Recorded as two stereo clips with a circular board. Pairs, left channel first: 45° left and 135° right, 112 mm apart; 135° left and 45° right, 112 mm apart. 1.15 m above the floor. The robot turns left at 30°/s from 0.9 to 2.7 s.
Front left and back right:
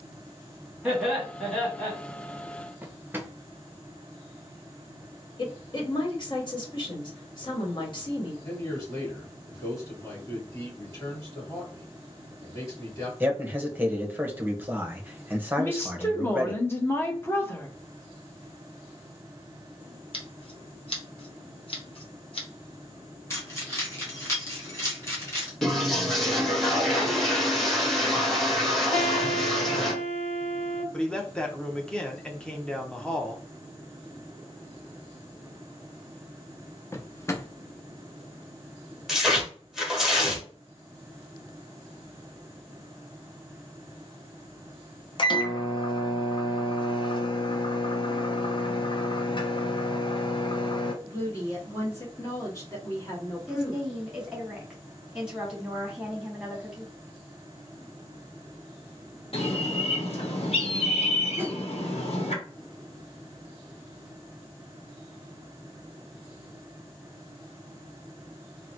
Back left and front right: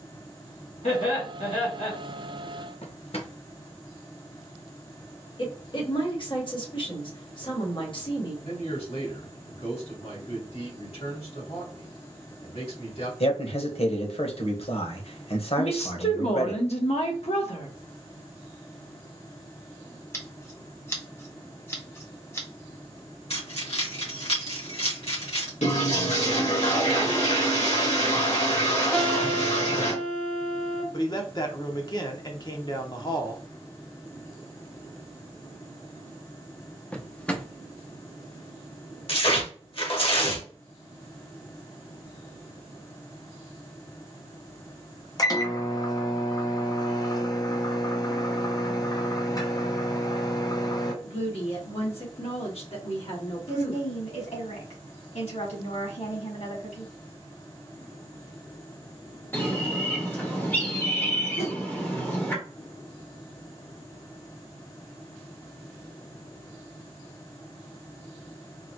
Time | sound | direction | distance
0.8 | laughter | 145° left | 1.6 m
2.8 | a drawer | 155° left | 0.7 m
5.4 | a woman speaking | 90° left | 1.4 m
8.4 | a man speaking | 110° left | 1.9 m
13.2 | a man speaking | 155° left | 0.9 m
15.6 | a woman speaking | 115° left | 1.0 m
20.1 | scissors | 70° left | 1.0 m
23.3 | keys jangling | 110° left | 1.9 m
25.6 | a toilet flushing | 135° left | 1.6 m
28.9 | a guitar | 65° left | 1.1 m
30.9 | a man speaking | 125° left | 0.7 m
36.9 | a drawer | 70° left | 0.5 m
39.1 | tearing paper | 140° left | 1.3 m
45.2 | a microwave | 85° left | 0.6 m
51.0 | a woman speaking | 105° left | 1.5 m
53.5 | a woman speaking | 145° left | 1.8 m
59.3 | a bird | 60° left | 1.0 m
61.4 | a whoosh | 155° left | 0.9 m